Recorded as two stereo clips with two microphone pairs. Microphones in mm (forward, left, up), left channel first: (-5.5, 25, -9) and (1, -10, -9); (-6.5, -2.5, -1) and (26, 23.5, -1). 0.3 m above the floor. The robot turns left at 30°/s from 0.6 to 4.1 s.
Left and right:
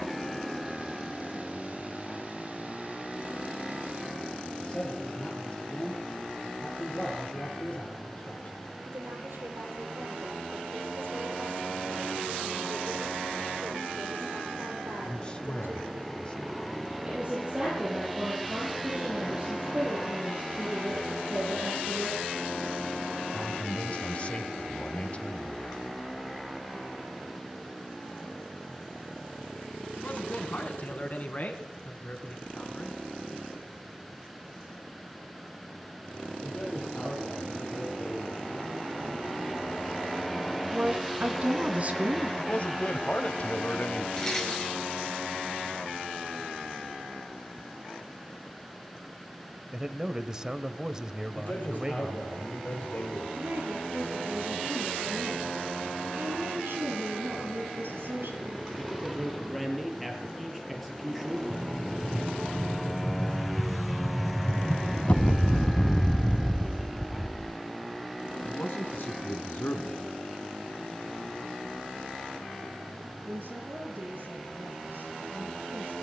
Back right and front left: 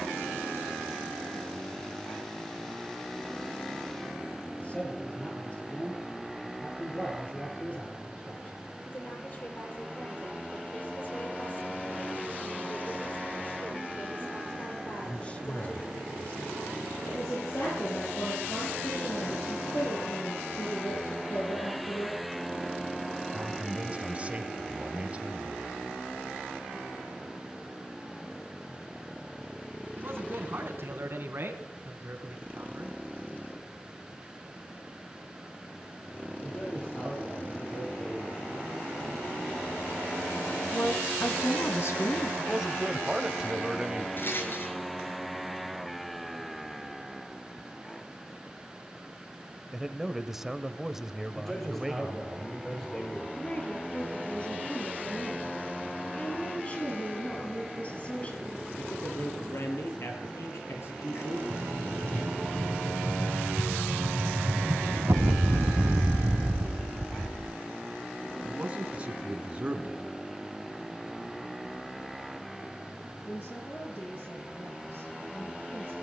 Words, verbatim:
It's exactly like one of Tom's teaching us to quit it means to do it, fail after it. I'm convinced I'm safer now, I may tell you. Well, you're going hard at Taylor at any rate, observed Mister Chalmers. Well, I came on the screen. I wasn't going hard at Taylor at any rate. It had noted the sound of voices nearby and awakened him. He took a drink of brandy after each execution. It wasn't as if he had deserved it. In several days like that,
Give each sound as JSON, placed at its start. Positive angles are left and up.
{"t": 4.6, "sound": "a man speaking", "azimuth_deg": 155, "distance_m": 6.5}
{"t": 8.8, "sound": "a woman speaking", "azimuth_deg": -90, "distance_m": 7.5}
{"t": 15.1, "sound": "a man speaking", "azimuth_deg": 160, "distance_m": 2.5}
{"t": 17.0, "sound": "a woman speaking", "azimuth_deg": -135, "distance_m": 9.0}
{"t": 23.3, "sound": "a man speaking", "azimuth_deg": 80, "distance_m": 1.8}
{"t": 30.0, "sound": "a man speaking", "azimuth_deg": 70, "distance_m": 3.5}
{"t": 36.4, "sound": "a man speaking", "azimuth_deg": 165, "distance_m": 9.5}
{"t": 40.7, "sound": "a woman speaking", "azimuth_deg": -125, "distance_m": 3.0}
{"t": 42.4, "sound": "a man speaking", "azimuth_deg": 105, "distance_m": 1.2}
{"t": 44.2, "sound": "a rattle", "azimuth_deg": 180, "distance_m": 3.5}
{"t": 49.7, "sound": "a man speaking", "azimuth_deg": -30, "distance_m": 1.0}
{"t": 51.4, "sound": "a man speaking", "azimuth_deg": 135, "distance_m": 6.5}
{"t": 53.4, "sound": "a woman speaking", "azimuth_deg": -85, "distance_m": 7.0}
{"t": 58.8, "sound": "a man speaking", "azimuth_deg": -170, "distance_m": 6.0}
{"t": 61.5, "sound": "an explosion", "azimuth_deg": 60, "distance_m": 1.3}
{"t": 68.4, "sound": "a man speaking", "azimuth_deg": 100, "distance_m": 2.5}
{"t": 73.3, "sound": "a woman speaking", "azimuth_deg": -105, "distance_m": 8.0}